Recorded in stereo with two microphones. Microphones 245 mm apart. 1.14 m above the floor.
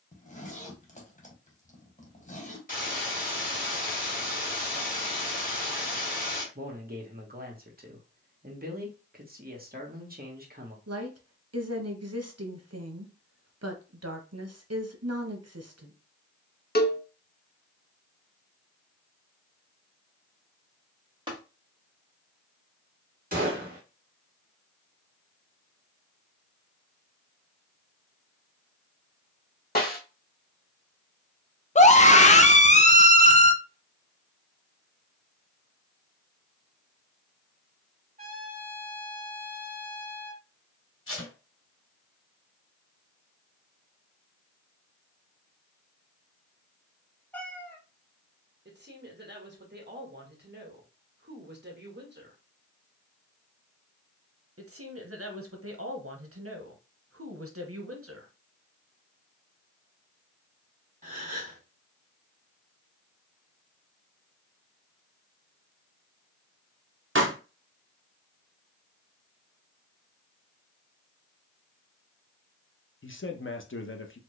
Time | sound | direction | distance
0.1 | a zipper | 30° left (ahead or behind) | 1.1 m
2.7 | a hiss | 35° left (ahead or behind) | 1.7 m
6.5 | a man speaking | 40° right (ahead or behind) | 1.1 m
10.9 | a woman speaking | 85° right | 0.9 m
16.8 | a cowbell | 40° left (ahead or behind) | 0.5 m
21.3 | tapping | 20° right (ahead or behind) | 1.5 m
23.3 | a gunshot | 35° right (ahead or behind) | 1.5 m
29.8 | a snare drum | 40° left (ahead or behind) | 1.4 m
31.8 | a scream | 30° left (ahead or behind) | 0.6 m
38.2 | a trumpet | 35° right (ahead or behind) | 0.9 m
41.1 | tape being pulled | 60° left (ahead or behind) | 2.0 m
47.3 | a cat meowing | 5° left (ahead or behind) | 0.7 m
48.6 | a woman speaking | 45° right (ahead or behind) | 1.3 m
54.6 | a woman speaking | 65° right (ahead or behind) | 0.9 m
61.0 | a gasp | 35° right (ahead or behind) | 1.3 m
67.2 | a pop | 55° right (ahead or behind) | 0.7 m
73.0 | a man speaking | 55° left (ahead or behind) | 0.7 m